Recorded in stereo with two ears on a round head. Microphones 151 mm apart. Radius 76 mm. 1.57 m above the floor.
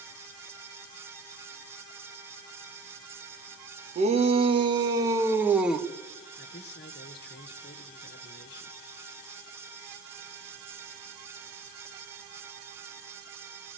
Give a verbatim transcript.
Ooh. At this sight, I was transported with admiration.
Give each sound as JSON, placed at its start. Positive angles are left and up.
{"t": 4.0, "sound": "a shout", "side_deg": -40, "distance_m": 2.0}
{"t": 6.4, "sound": "a man speaking", "side_deg": 60, "distance_m": 1.1}